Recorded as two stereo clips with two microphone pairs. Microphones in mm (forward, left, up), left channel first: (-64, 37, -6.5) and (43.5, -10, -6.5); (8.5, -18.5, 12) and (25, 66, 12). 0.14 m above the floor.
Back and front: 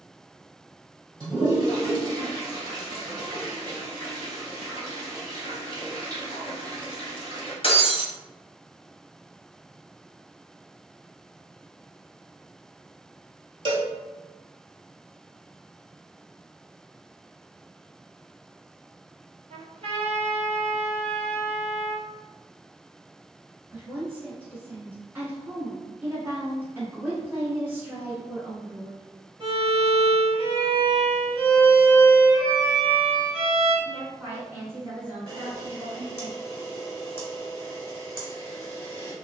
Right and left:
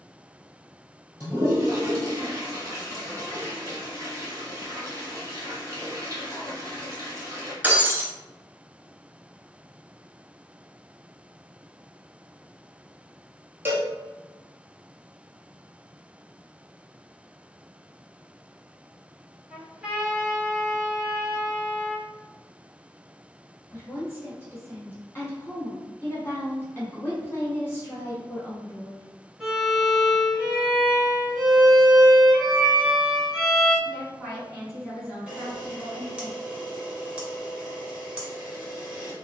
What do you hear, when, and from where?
1.2 s a toilet flushing: 25° left, 1.7 m
7.6 s breaking glass: 140° left, 0.7 m
13.7 s a cowbell: 20° left, 0.8 m
19.5 s a trumpet: straight ahead, 0.7 m
23.7 s a woman speaking: 75° right, 1.1 m
29.4 s a violin: 10° right, 1.4 m
33.9 s a woman speaking: 25° left, 1.6 m
35.3 s a camera shutter: 145° left, 1.3 m